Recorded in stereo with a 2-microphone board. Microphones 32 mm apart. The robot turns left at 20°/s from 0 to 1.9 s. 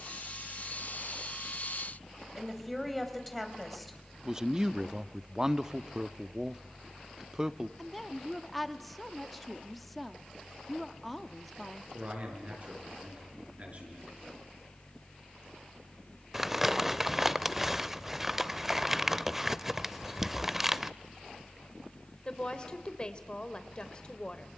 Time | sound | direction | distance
2.4 | a woman speaking | centre (ahead or behind) | 3 m
4.2 | a man speaking | 20° right (ahead or behind) | 0.7 m
7.8 | a woman speaking | centre (ahead or behind) | 1.0 m
11.9 | a man speaking | 45° right (ahead or behind) | 7 m
16.3 | crumpling | 10° right (ahead or behind) | 0.5 m
22.2 | a woman speaking | 30° left (ahead or behind) | 1.9 m